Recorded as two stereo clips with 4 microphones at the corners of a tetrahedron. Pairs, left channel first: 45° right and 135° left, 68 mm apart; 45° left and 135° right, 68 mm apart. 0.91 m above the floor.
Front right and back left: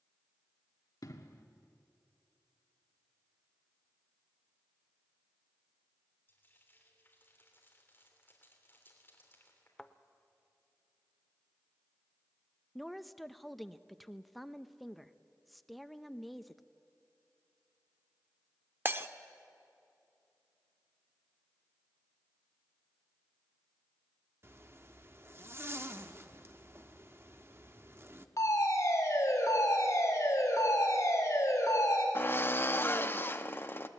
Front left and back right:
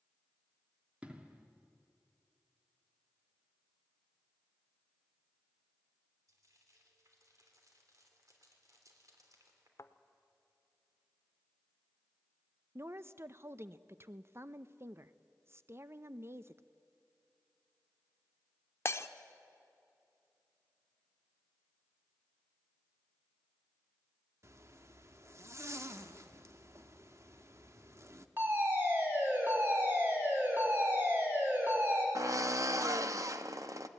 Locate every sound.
1.0 s an explosion: 65° right, 1.6 m
6.3 s frying: 105° right, 3 m
9.8 s a thud: 35° left, 0.7 m
12.8 s a woman speaking: 135° right, 0.5 m
18.9 s breaking glass: 85° left, 0.7 m
24.4 s a zipper: 175° right, 0.9 m
28.4 s a fire alarm: 80° right, 4 m
32.1 s a drill: 100° right, 0.8 m